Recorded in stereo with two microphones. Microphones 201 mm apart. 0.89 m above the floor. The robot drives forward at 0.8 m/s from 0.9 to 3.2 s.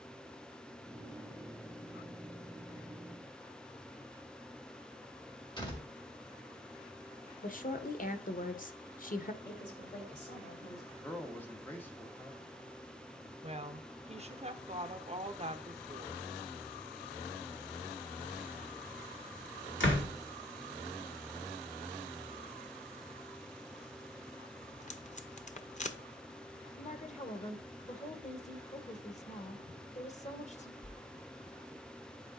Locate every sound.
5.6 s a door slam: 25° left (ahead or behind), 1.8 m
7.4 s a woman speaking: 40° left (ahead or behind), 0.7 m
9.4 s a woman speaking: 55° left (ahead or behind), 4 m
10.9 s a man speaking: 10° left (ahead or behind), 1.2 m
13.4 s a woman speaking: 30° right (ahead or behind), 0.6 m
19.8 s a door slam: 70° left (ahead or behind), 1.6 m
24.7 s tape being pulled: 35° left (ahead or behind), 0.6 m
26.8 s a woman speaking: 35° left (ahead or behind), 0.8 m
30.8 s a whoosh: 15° right (ahead or behind), 4 m